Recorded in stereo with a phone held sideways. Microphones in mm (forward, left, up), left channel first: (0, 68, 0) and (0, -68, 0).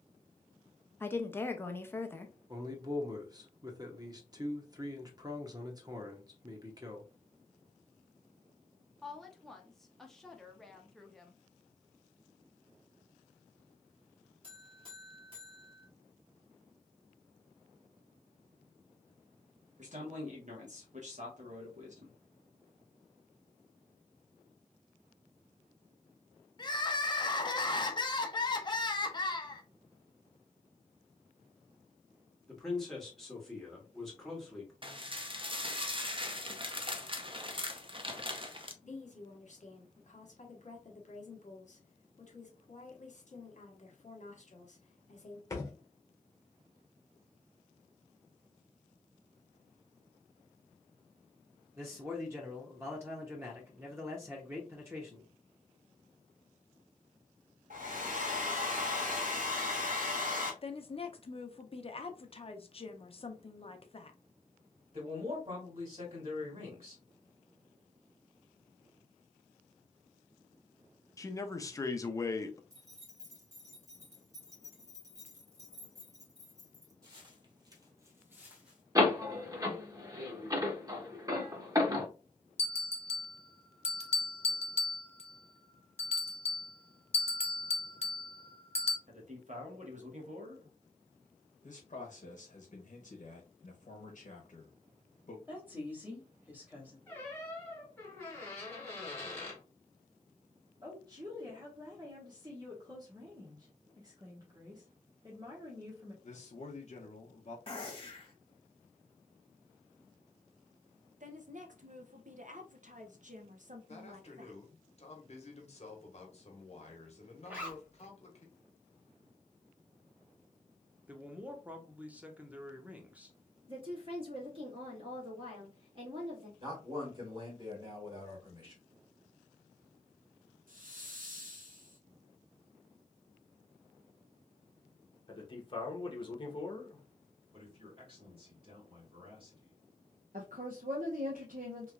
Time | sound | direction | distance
1.0 | a woman speaking | 15° left (ahead or behind) | 0.5 m
2.5 | a man speaking | 25° right (ahead or behind) | 0.8 m
9.0 | a woman speaking | centre (ahead or behind) | 0.8 m
14.4 | a buzzer | 40° right (ahead or behind) | 1.4 m
19.8 | a man speaking | 60° right (ahead or behind) | 1.2 m
26.6 | crying | 30° left (ahead or behind) | 0.6 m
32.5 | a man speaking | centre (ahead or behind) | 1.7 m
34.8 | dishes clattering | 40° right (ahead or behind) | 0.5 m
38.8 | a woman speaking | 60° left (ahead or behind) | 1.2 m
45.5 | a thud | 25° left (ahead or behind) | 1.2 m
51.8 | a man speaking | 20° right (ahead or behind) | 0.7 m
57.7 | a hair dryer | 70° right (ahead or behind) | 1.1 m
60.6 | a woman speaking | 45° left (ahead or behind) | 0.6 m
64.9 | a man speaking | 55° right (ahead or behind) | 1.8 m
71.2 | a man speaking | 25° left (ahead or behind) | 0.5 m
72.7 | keys jangling | 25° right (ahead or behind) | 1.8 m
77.0 | footsteps | 30° right (ahead or behind) | 1.6 m
79.0 | a door slam | 25° right (ahead or behind) | 0.7 m
82.6 | a bell | 45° left (ahead or behind) | 0.6 m
89.1 | a man speaking | 60° right (ahead or behind) | 1.3 m
91.6 | a man speaking | 55° left (ahead or behind) | 0.9 m
95.5 | a woman speaking | 15° right (ahead or behind) | 1.9 m
97.1 | a squeak | 15° left (ahead or behind) | 1.5 m
100.8 | a woman speaking | 30° right (ahead or behind) | 1.1 m
106.2 | a man speaking | 55° left (ahead or behind) | 0.6 m
107.7 | a gunshot | 40° left (ahead or behind) | 1.2 m
111.2 | a woman speaking | 65° right (ahead or behind) | 0.7 m
113.9 | a man speaking | 50° left (ahead or behind) | 1.1 m
117.5 | a zipper | 10° right (ahead or behind) | 1.8 m
121.1 | a man speaking | 10° right (ahead or behind) | 0.7 m
123.7 | a woman speaking | 40° right (ahead or behind) | 1.8 m
126.6 | a man speaking | 35° right (ahead or behind) | 2 m
130.7 | a hiss | 75° right (ahead or behind) | 1.3 m
135.3 | a man speaking | 35° left (ahead or behind) | 1.0 m
137.5 | a man speaking | 40° right (ahead or behind) | 2 m
140.3 | a woman speaking | 75° right (ahead or behind) | 0.6 m